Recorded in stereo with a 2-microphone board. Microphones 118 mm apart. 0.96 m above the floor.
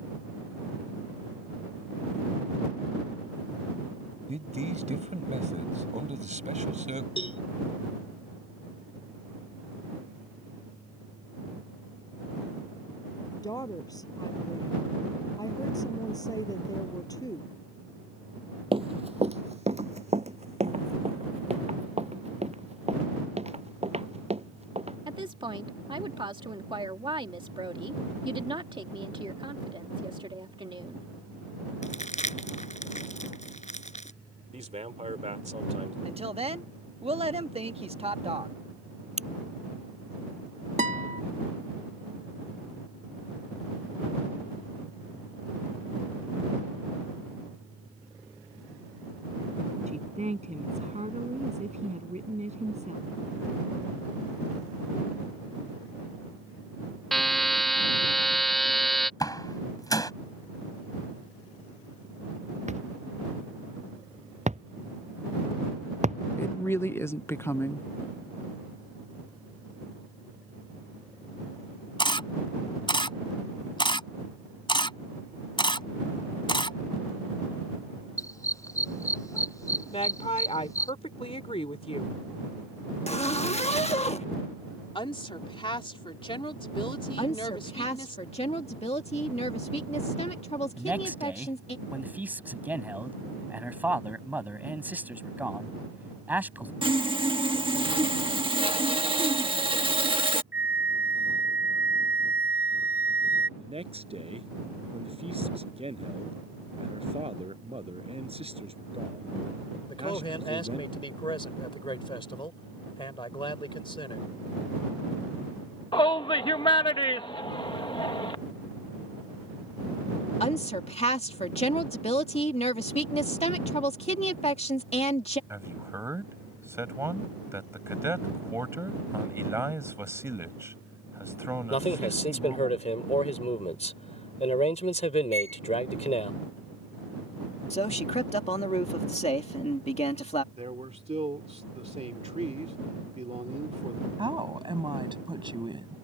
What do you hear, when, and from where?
4.3 s a man speaking: 70° right (ahead or behind); by 7.1 s 85° right
7.2 s a cowbell: 45° left (ahead or behind)
13.4 s a woman speaking: 30° left (ahead or behind)
18.7 s running footsteps: 50° right (ahead or behind); by 24.9 s 60° right (ahead or behind)
25.1 s a woman speaking: 45° right (ahead or behind)
31.8 s crumpling: 80° left
34.5 s a man speaking: 70° right (ahead or behind)
36.0 s a woman speaking: 55° right (ahead or behind)
39.2 s a crack: 80° right
40.8 s a guitar: 80° right
49.9 s a woman speaking: 75° right (ahead or behind)
57.1 s a buzzer: centre (ahead or behind)
59.2 s a door slam: 30° left (ahead or behind)
62.7 s a thud: 80° right
66.4 s a woman speaking: 20° left (ahead or behind)
72.0 s a camera shutter: 45° left (ahead or behind)
78.2 s a dog barking: 25° left (ahead or behind)
79.9 s a woman speaking: 60° left (ahead or behind)
83.1 s a zipper: 65° left (ahead or behind)
85.0 s a woman speaking: 45° left (ahead or behind)
87.2 s a woman speaking: 60° left (ahead or behind)
90.8 s a man speaking: 15° right (ahead or behind)
96.8 s sawing: 45° right (ahead or behind)
100.5 s a flute: 15° right (ahead or behind)
103.6 s a man speaking: 55° right (ahead or behind)
109.9 s a man speaking: 45° left (ahead or behind)
115.9 s a shout: 45° left (ahead or behind)
120.4 s a woman speaking: 60° left (ahead or behind)
125.5 s a man speaking: 20° right (ahead or behind)
131.7 s a man speaking: 70° left (ahead or behind)
135.3 s a violin: 20° left (ahead or behind)
137.7 s a man speaking: 65° left (ahead or behind)
140.5 s a man speaking: 65° right (ahead or behind)
144.2 s a woman speaking: 40° right (ahead or behind)